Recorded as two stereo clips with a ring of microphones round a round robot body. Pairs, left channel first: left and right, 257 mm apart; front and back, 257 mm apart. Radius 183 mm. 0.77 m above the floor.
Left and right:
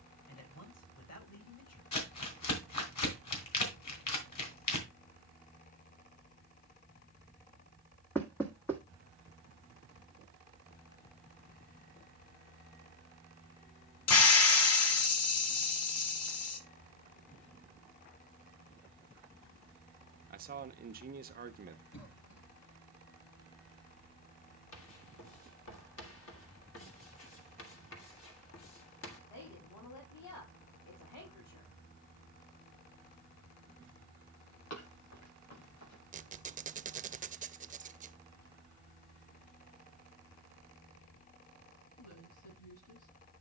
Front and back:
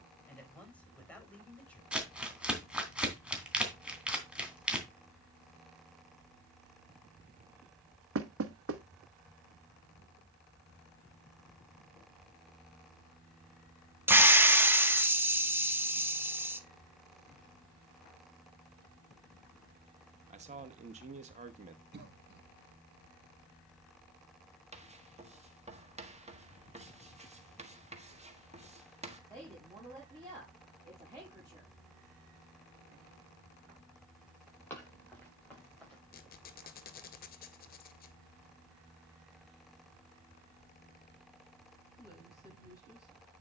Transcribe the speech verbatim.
and at once, without leaving the church. I saw an ingenious argument. They didn't want to let me up. It's a handkerchief. Hello, said Eustace.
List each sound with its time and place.
0.3 s a man speaking: 85° left, 4 m
1.9 s crumpling: 95° left, 3 m
8.2 s knocking: 175° left, 1.2 m
14.1 s a hiss: 100° left, 1.4 m
20.3 s a man speaking: 125° right, 0.7 m
21.9 s a cough: 135° left, 2.5 m
24.7 s writing: 120° left, 1.8 m
29.3 s a woman speaking: 105° left, 5 m
34.7 s running footsteps: 80° left, 5.5 m; by 36.0 s 90° left, 7 m
36.1 s a squeak: 40° right, 0.5 m
42.0 s a woman speaking: 75° left, 7 m